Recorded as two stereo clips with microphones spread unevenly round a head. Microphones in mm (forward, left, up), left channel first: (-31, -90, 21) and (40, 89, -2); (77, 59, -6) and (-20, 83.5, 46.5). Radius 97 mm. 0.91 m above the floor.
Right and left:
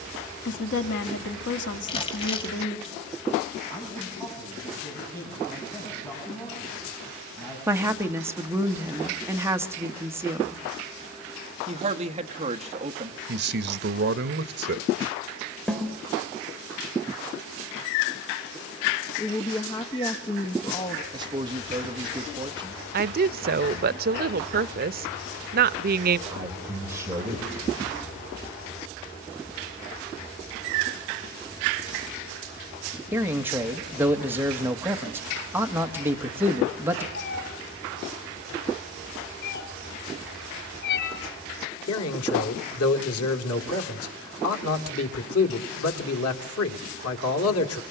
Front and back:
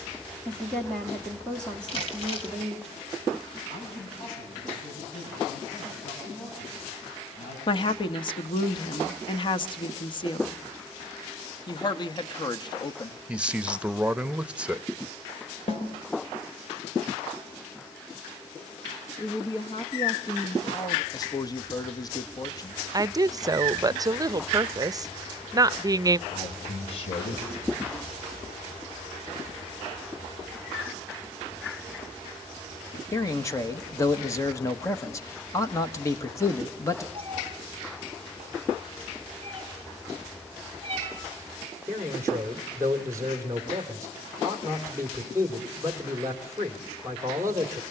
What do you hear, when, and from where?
0.5 s a woman speaking: 85° right, 2.5 m
1.9 s crumpling: 50° right, 5 m
3.7 s a man speaking: 40° right, 8.5 m
7.7 s a woman speaking: 5° right, 1.4 m
11.7 s a man speaking: 15° left, 1.2 m
13.3 s a man speaking: 75° left, 0.9 m
15.7 s a snare drum: 25° right, 4.5 m
19.2 s a woman speaking: 45° right, 1.2 m
21.1 s a man speaking: 5° left, 0.8 m
22.9 s a woman speaking: 100° left, 0.5 m
26.3 s a man speaking: 10° right, 3.5 m
33.1 s a man speaking: 5° right, 1.4 m
37.1 s a cat meowing: 140° right, 3.5 m
41.9 s a man speaking: 115° right, 2.5 m